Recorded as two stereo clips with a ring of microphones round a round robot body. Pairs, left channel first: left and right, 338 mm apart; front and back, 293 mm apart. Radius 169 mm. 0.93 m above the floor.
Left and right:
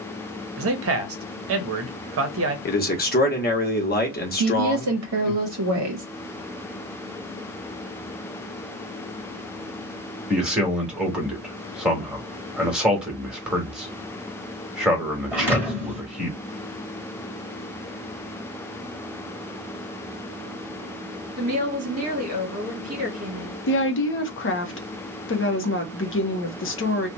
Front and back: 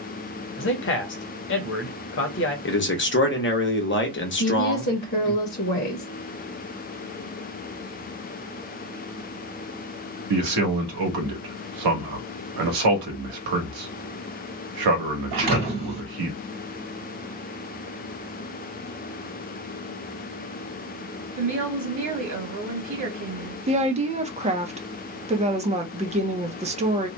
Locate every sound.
0.6 s a man speaking: 45° right, 0.8 m
2.6 s a man speaking: 35° left, 1.0 m
4.4 s a woman speaking: 55° right, 0.8 m
10.3 s a man speaking: straight behind, 1.4 m
15.3 s a thud: 175° right, 1.4 m
21.4 s a woman speaking: 155° right, 1.7 m
23.7 s a woman speaking: 125° left, 0.8 m